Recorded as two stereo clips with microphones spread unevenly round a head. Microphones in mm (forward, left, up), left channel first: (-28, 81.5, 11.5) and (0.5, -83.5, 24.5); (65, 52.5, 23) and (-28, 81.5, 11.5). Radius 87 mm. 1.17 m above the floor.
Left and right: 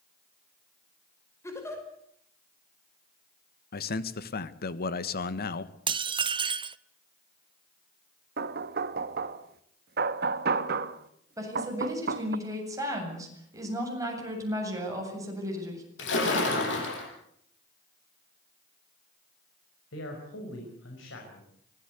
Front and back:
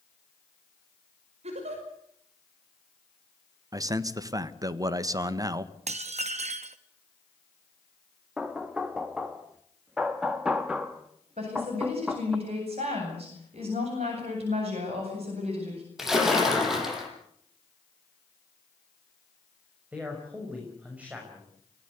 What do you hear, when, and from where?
1.4 s a giggle: 175° left, 6 m
3.7 s a man speaking: 115° left, 1.6 m
5.9 s dishes clattering: 140° right, 0.8 m
8.4 s knocking: 110° right, 1.1 m
11.4 s a woman speaking: 150° right, 8 m
16.0 s a splash: 75° left, 7 m
19.9 s a man speaking: 85° left, 6 m